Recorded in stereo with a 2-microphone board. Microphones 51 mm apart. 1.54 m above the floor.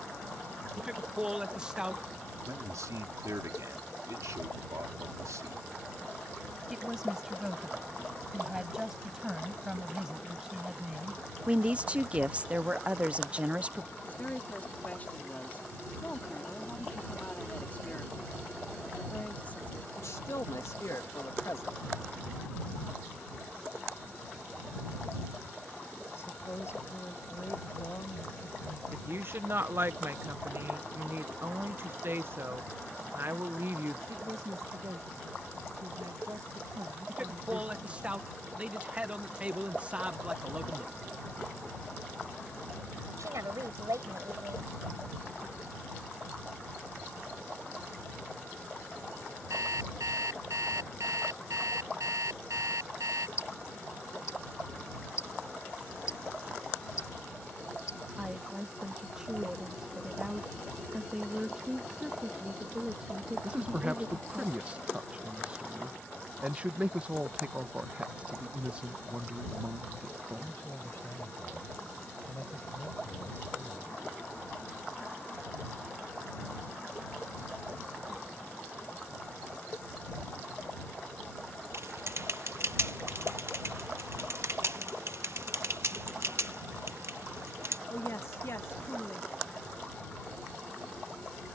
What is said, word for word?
Keep it full at the spout. When the sea cleared again, it showed the bottom of the sea. It was Mister Bogan, who had just returned from a visit which he had made. Between these two gifts, there were others of generous proportion. The very first question was, well, Colonel, how did you come out of that experiment? Thanks. It's still my spirit for the present. Suppose it were a great wrong. If you should not like my company, you need only to say so, and I will leave you. It was Mister Bogan, who had just returned. He took a pull at the stout, laid his head on the table, and sobbed like a locomotive. She never reads late in the evening. I advised them to chew it and spit it out, as they were too perfectly debilitated. This is perhaps the prettiest touch in the story, and should make us all take off our hats to the innocent, wondering minds it crossed. I understand, Paul, and I think most of them understand. Oh yes, yes, truly.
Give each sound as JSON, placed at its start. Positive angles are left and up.
{"t": 0.8, "sound": "a man speaking", "side_deg": -15}
{"t": 2.5, "sound": "a man speaking", "side_deg": -85}
{"t": 6.7, "sound": "a woman speaking", "side_deg": -10}
{"t": 11.5, "sound": "a woman speaking", "side_deg": -25}
{"t": 14.0, "sound": "a woman speaking", "side_deg": 30}
{"t": 20.0, "sound": "a man speaking", "side_deg": 70}
{"t": 26.2, "sound": "a woman speaking", "side_deg": 55}
{"t": 28.9, "sound": "a woman speaking", "side_deg": -45}
{"t": 34.1, "sound": "a woman speaking", "side_deg": -75}
{"t": 37.1, "sound": "a man speaking", "side_deg": -25}
{"t": 43.2, "sound": "a woman speaking", "side_deg": -80}
{"t": 49.5, "sound": "an alarm clock", "side_deg": -85}
{"t": 53.4, "sound": "ticking", "side_deg": 75}
{"t": 58.2, "sound": "a woman speaking", "side_deg": -15}
{"t": 63.4, "sound": "a man speaking", "side_deg": -25}
{"t": 70.3, "sound": "a man speaking", "side_deg": 45}
{"t": 81.7, "sound": "typing on a keyboard", "side_deg": -55}
{"t": 87.9, "sound": "a woman speaking", "side_deg": 55}